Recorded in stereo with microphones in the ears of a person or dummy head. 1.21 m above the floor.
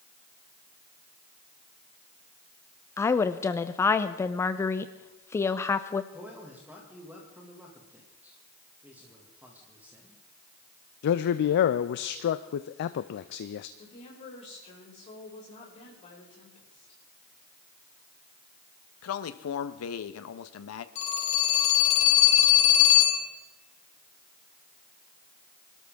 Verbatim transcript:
I would have done it if I had been Marguerite, Theo half-wit- Oil has brought you up from the ruck of things, Lisa would have plausibly said. Judge Ribeiro was struck with apoplexy yesterday. But the Emperor's stern soul was not bent by the tempest. Could only form vague and almost imagine.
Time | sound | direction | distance
3.0 | a woman speaking | 20° left (ahead or behind) | 0.6 m
6.1 | a man speaking | 5° right (ahead or behind) | 2.0 m
11.0 | a man speaking | 65° left (ahead or behind) | 0.6 m
13.8 | a woman speaking | 40° left (ahead or behind) | 5.5 m
19.0 | a man speaking | 85° left | 1.0 m
20.9 | a phone ringing | 35° left (ahead or behind) | 2.5 m